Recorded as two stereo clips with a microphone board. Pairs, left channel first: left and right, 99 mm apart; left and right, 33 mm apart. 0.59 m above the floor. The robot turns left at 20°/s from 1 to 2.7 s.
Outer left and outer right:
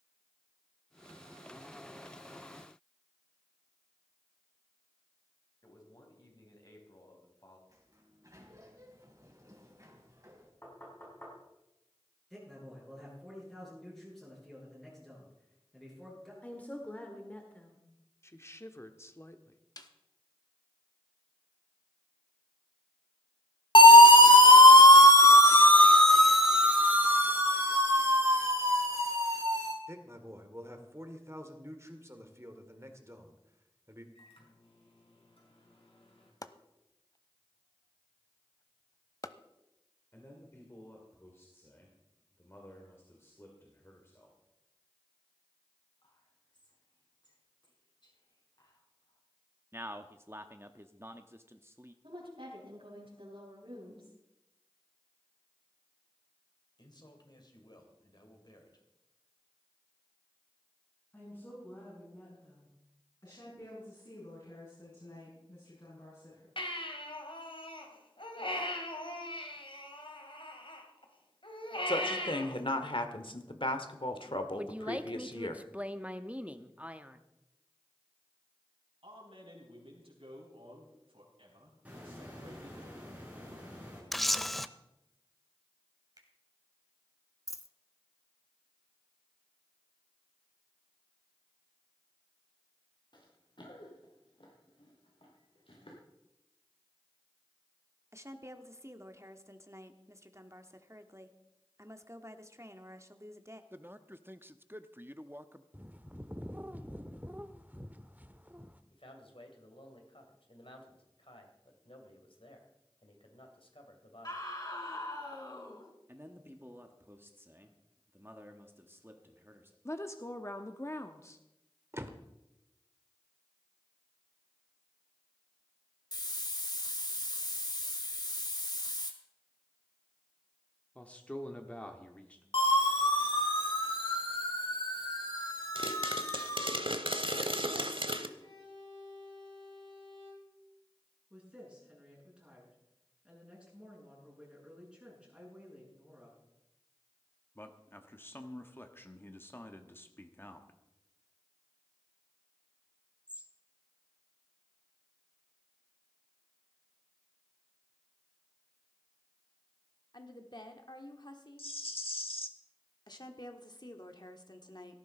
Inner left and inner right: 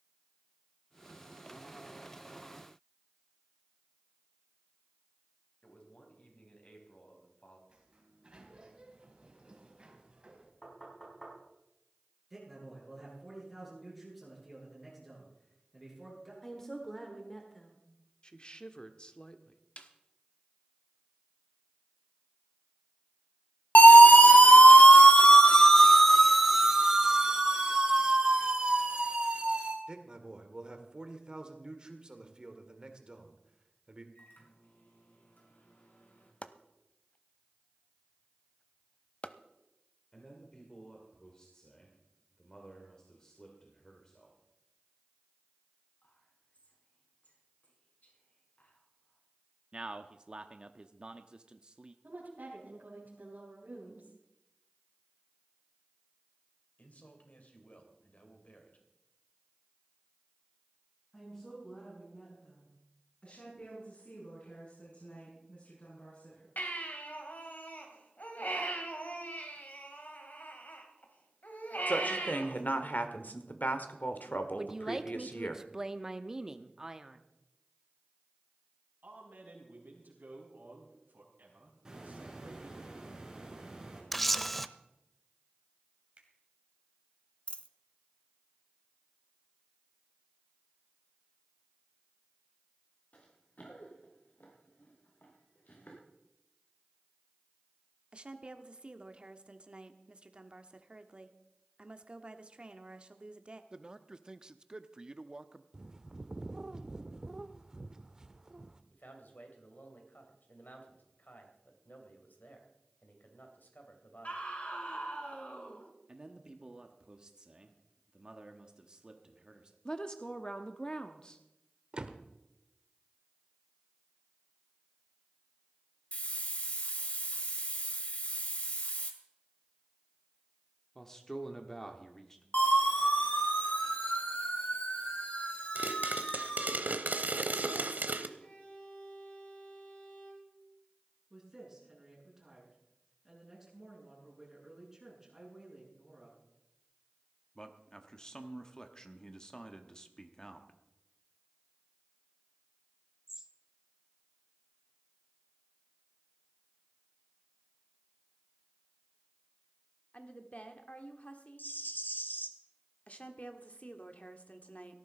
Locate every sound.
5.6 s a man speaking: 45° left (ahead or behind), 4 m
7.7 s a sliding door: 35° right (ahead or behind), 3 m
10.6 s knocking: 25° left (ahead or behind), 5 m
12.3 s a man speaking: 5° left (ahead or behind), 9.5 m
16.4 s a woman speaking: 15° left (ahead or behind), 1.6 m
18.2 s a woman speaking: 30° left (ahead or behind), 1.2 m
19.8 s a snare drum: 45° left (ahead or behind), 1.1 m
23.8 s a siren: 60° left (ahead or behind), 2 m; by 29.7 s 40° right (ahead or behind), 4 m
29.9 s a man speaking: 30° right (ahead or behind), 1.9 m
34.1 s a microwave: 85° left, 4.5 m
36.4 s chopping: 40° left (ahead or behind), 0.6 m
40.1 s a man speaking: 25° left (ahead or behind), 2.5 m
46.0 s whispering: 55° left (ahead or behind), 6.5 m
49.7 s a man speaking: 25° right (ahead or behind), 0.6 m
52.0 s a woman speaking: 80° right, 4.5 m
56.8 s a man speaking: 50° left (ahead or behind), 3 m
61.1 s a woman speaking: 20° left (ahead or behind), 6 m
63.2 s a woman speaking: 50° left (ahead or behind), 7 m
66.6 s a baby crying: 65° left (ahead or behind), 2 m
71.9 s a woman speaking: 65° left (ahead or behind), 1.6 m
74.5 s a man speaking: 15° right (ahead or behind), 0.8 m
79.0 s a man speaking: 75° right (ahead or behind), 5 m
81.8 s a hiss: 15° right (ahead or behind), 6 m
84.1 s a camera shutter: centre (ahead or behind), 0.6 m
86.2 s a finger snap: 45° right (ahead or behind), 2.5 m
87.5 s a dropped coin: 35° left (ahead or behind), 0.6 m
93.1 s running footsteps: 50° left (ahead or behind), 3.5 m; by 96.0 s 70° left (ahead or behind), 6 m
98.1 s a woman speaking: 30° right (ahead or behind), 1.1 m
103.7 s a man speaking: 25° right (ahead or behind), 0.7 m
105.7 s a bird: 20° right (ahead or behind), 0.7 m
108.9 s a man speaking: 75° left (ahead or behind), 3 m
114.2 s a scream: 50° left (ahead or behind), 7 m
116.1 s a man speaking: 25° right (ahead or behind), 1.3 m
119.8 s a woman speaking: 30° left (ahead or behind), 0.8 m
121.9 s a door slam: 30° right (ahead or behind), 1.0 m
126.1 s a hiss: 45° left (ahead or behind), 1.6 m
130.9 s a man speaking: 15° left (ahead or behind), 1.3 m
132.5 s a siren: 75° left (ahead or behind), 5 m; by 136.8 s 25° left (ahead or behind), 2.5 m
135.8 s a pop: 70° right (ahead or behind), 0.9 m
138.4 s a violin: 70° left (ahead or behind), 9 m
141.3 s a woman speaking: 10° right (ahead or behind), 8 m
147.6 s a man speaking: 25° left (ahead or behind), 1.2 m
153.3 s a bird: 15° right (ahead or behind), 0.9 m
160.1 s a woman speaking: 50° left (ahead or behind), 1.3 m
161.6 s a rattle: 80° left, 1.1 m
163.1 s a woman speaking: 50° left (ahead or behind), 1.5 m